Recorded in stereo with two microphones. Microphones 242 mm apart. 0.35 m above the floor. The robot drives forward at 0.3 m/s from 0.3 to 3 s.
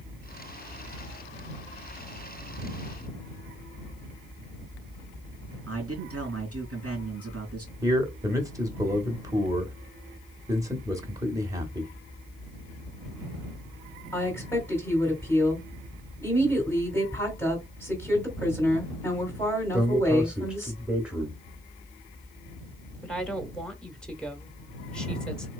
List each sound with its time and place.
5.7 s a man speaking: 70° right (ahead or behind), 2.5 m
7.8 s a man speaking: 15° right (ahead or behind), 1.1 m
14.1 s a woman speaking: 10° left (ahead or behind), 1.6 m
19.7 s a man speaking: 5° right (ahead or behind), 1.0 m
23.0 s a woman speaking: 5° left (ahead or behind), 0.8 m